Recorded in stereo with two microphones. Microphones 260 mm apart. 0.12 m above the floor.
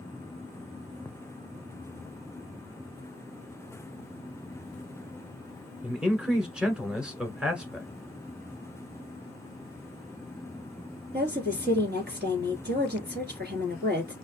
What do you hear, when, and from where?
5.8 s a man speaking: 5° right (ahead or behind), 1.1 m
11.1 s a woman speaking: 40° right (ahead or behind), 1.8 m